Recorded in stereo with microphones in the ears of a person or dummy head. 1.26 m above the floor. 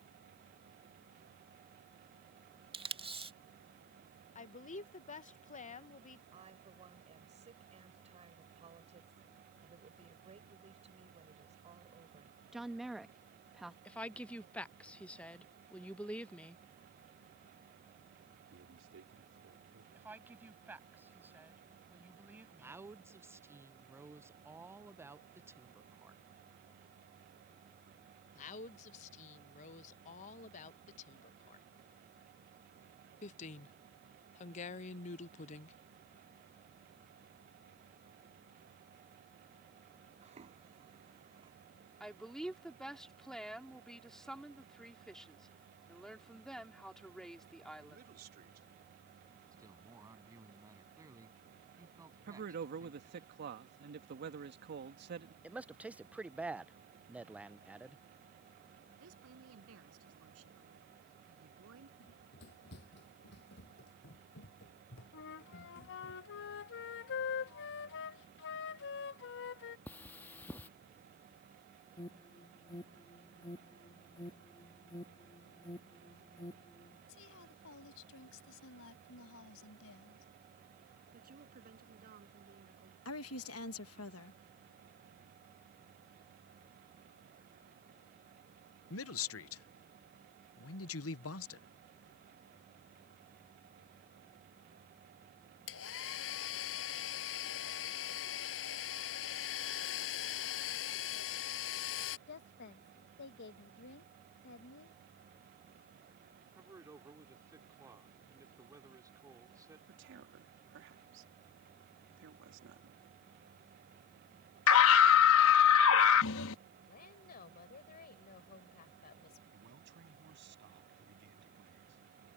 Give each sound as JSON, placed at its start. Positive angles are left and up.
{"t": 2.7, "sound": "tape being pulled", "side_deg": -25}
{"t": 4.3, "sound": "a woman speaking", "side_deg": 35}
{"t": 6.3, "sound": "a woman speaking", "side_deg": -30}
{"t": 12.5, "sound": "a woman speaking", "side_deg": 0}
{"t": 13.8, "sound": "a woman speaking", "side_deg": 5}
{"t": 18.5, "sound": "a man speaking", "side_deg": -70}
{"t": 19.9, "sound": "a woman speaking", "side_deg": -10}
{"t": 22.6, "sound": "a woman speaking", "side_deg": -15}
{"t": 28.4, "sound": "a woman speaking", "side_deg": 40}
{"t": 33.2, "sound": "a woman speaking", "side_deg": 35}
{"t": 40.2, "sound": "footsteps", "side_deg": -35}
{"t": 42.0, "sound": "a woman speaking", "side_deg": 5}
{"t": 47.9, "sound": "a man speaking", "side_deg": -50}
{"t": 49.5, "sound": "a man speaking", "side_deg": -15}
{"t": 52.3, "sound": "a man speaking", "side_deg": -55}
{"t": 55.4, "sound": "a man speaking", "side_deg": -5}
{"t": 59.0, "sound": "a woman speaking", "side_deg": -75}
{"t": 62.0, "sound": "running footsteps", "side_deg": 50}
{"t": 65.1, "sound": "a flute", "side_deg": 65}
{"t": 69.9, "sound": "cutlery clinking", "side_deg": 10}
{"t": 72.0, "sound": "an alarm", "side_deg": 20}
{"t": 77.1, "sound": "a woman speaking", "side_deg": 75}
{"t": 81.1, "sound": "a woman speaking", "side_deg": -45}
{"t": 83.0, "sound": "a woman speaking", "side_deg": 75}
{"t": 88.9, "sound": "a man speaking", "side_deg": 70}
{"t": 95.7, "sound": "a hair dryer", "side_deg": 75}
{"t": 102.3, "sound": "a woman speaking", "side_deg": 60}
{"t": 106.5, "sound": "a man speaking", "side_deg": -15}
{"t": 109.9, "sound": "a woman speaking", "side_deg": -65}
{"t": 114.7, "sound": "a scream", "side_deg": 80}
{"t": 116.9, "sound": "a woman speaking", "side_deg": 50}
{"t": 119.5, "sound": "a man speaking", "side_deg": -60}